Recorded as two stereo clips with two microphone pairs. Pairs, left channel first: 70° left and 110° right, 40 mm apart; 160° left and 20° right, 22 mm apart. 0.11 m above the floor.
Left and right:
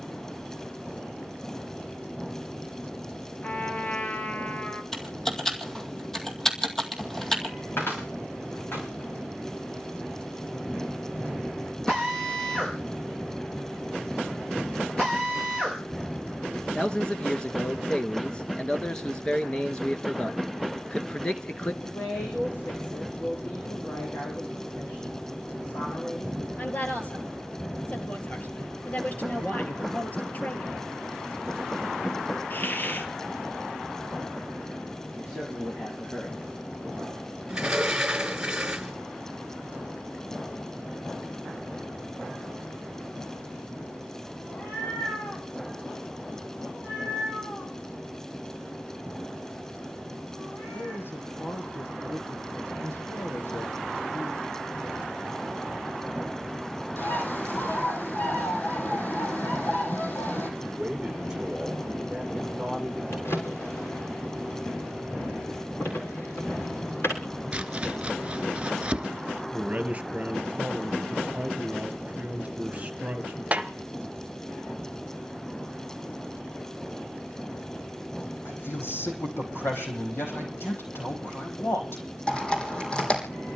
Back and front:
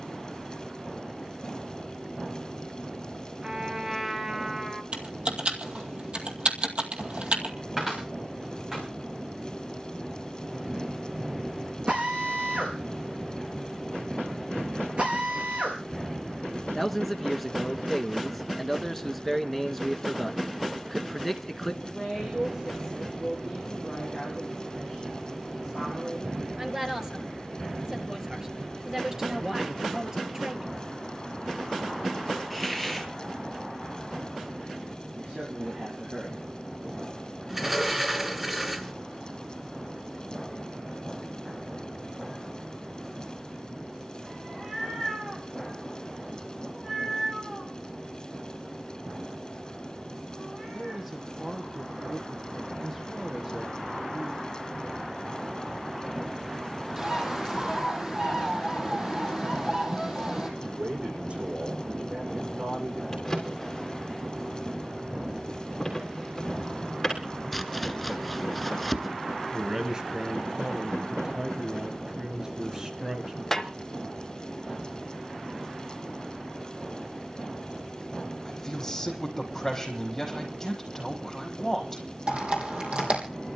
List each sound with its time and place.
3.4 s a trumpet: 35° left, 1.9 m
4.9 s typing on a keyboard: 10° right, 2 m
7.8 s a cupboard door: 45° left, 6.5 m
11.9 s a drill: 5° right, 5.5 m
16.8 s a man speaking: 70° left, 1.1 m
21.8 s a woman speaking: 35° left, 7 m
26.6 s a woman speaking: 35° left, 2 m
32.5 s a hiss: 65° left, 2.0 m
35.1 s a man speaking: 15° left, 7.5 m
37.5 s a sliding door: 80° right, 1.7 m
44.5 s a cat meowing: 40° left, 9.5 m
50.7 s a man speaking: 60° left, 3.5 m
57.0 s a bird: 35° left, 3 m
60.6 s a man speaking: 25° right, 6.5 m
63.1 s a drawer: 75° left, 5.5 m
67.5 s chopping: 115° right, 0.9 m
69.5 s a man speaking: 70° right, 1.9 m
73.5 s a snare drum: 140° right, 1.3 m
78.5 s a man speaking: 80° left, 5.5 m
82.3 s typing on a keyboard: 5° left, 3.5 m